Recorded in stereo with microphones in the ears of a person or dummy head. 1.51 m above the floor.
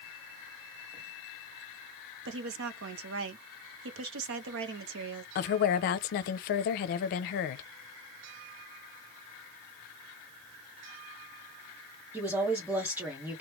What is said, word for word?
But he was not going to write. He pushed aside the writing materials. Of her whereabouts, nothing further had ever been heard. He was always blustering. You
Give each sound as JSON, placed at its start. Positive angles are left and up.
{"t": 2.2, "sound": "a woman speaking", "side_deg": -65, "distance_m": 0.7}
{"t": 5.3, "sound": "a woman speaking", "side_deg": 45, "distance_m": 0.5}
{"t": 12.1, "sound": "a woman speaking", "side_deg": -5, "distance_m": 1.1}